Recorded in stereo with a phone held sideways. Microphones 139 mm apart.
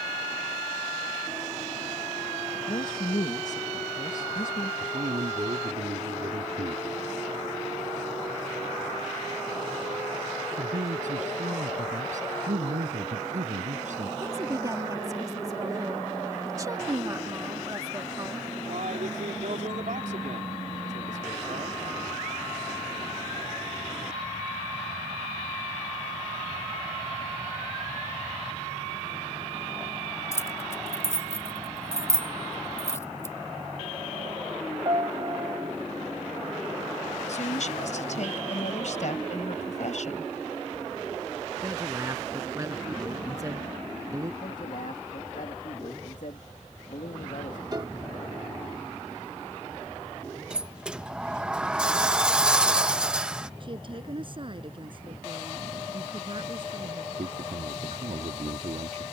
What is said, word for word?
As for me, said Porthos, I spent time in those of the little communities. The birds which fly, perhaps, no longer could ever reach them. It's a big animal species, William. The children not mind, bless their heart. Why, we can't build in the box again. Take a space out. So you choose to take another step in your profession. There's a laugh with quite a few and said, Balloon went to laugh with quite a few and said, Balloon and Alice. She had taken a side against the girl and could not restrain herself. Speak the cause, the cause of the interruption.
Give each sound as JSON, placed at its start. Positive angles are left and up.
{"t": 2.7, "sound": "a woman speaking", "side_deg": 70}
{"t": 4.8, "sound": "a man speaking", "side_deg": -55}
{"t": 10.6, "sound": "a man speaking", "side_deg": -70}
{"t": 14.2, "sound": "a woman speaking", "side_deg": -25}
{"t": 18.6, "sound": "a man speaking", "side_deg": -75}
{"t": 30.3, "sound": "keys jangling", "side_deg": 20}
{"t": 34.9, "sound": "a piano", "side_deg": -40}
{"t": 37.3, "sound": "a woman speaking", "side_deg": 65}
{"t": 41.6, "sound": "a man speaking", "side_deg": -25}
{"t": 44.4, "sound": "a man speaking", "side_deg": 70}
{"t": 47.7, "sound": "a piano", "side_deg": -30}
{"t": 50.5, "sound": "a sliding door", "side_deg": -5}
{"t": 53.6, "sound": "a woman speaking", "side_deg": -40}
{"t": 57.2, "sound": "a man speaking", "side_deg": -60}